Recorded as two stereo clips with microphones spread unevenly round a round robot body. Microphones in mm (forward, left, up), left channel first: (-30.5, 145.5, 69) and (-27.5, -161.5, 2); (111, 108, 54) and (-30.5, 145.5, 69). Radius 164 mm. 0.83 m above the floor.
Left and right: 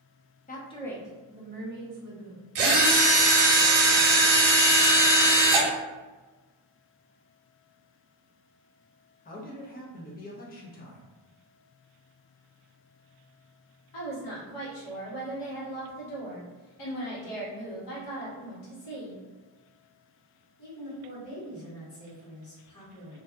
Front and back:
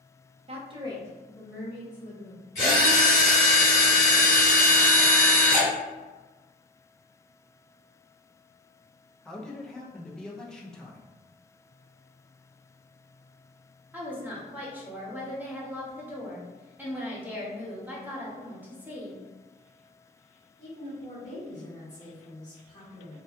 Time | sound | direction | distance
0.5 | a woman speaking | 155° left | 0.6 m
2.5 | a drill | 80° right | 0.8 m
9.2 | a man speaking | 45° left | 0.6 m
13.9 | a woman speaking | 85° left | 1.2 m
20.6 | a woman speaking | 45° left | 1.4 m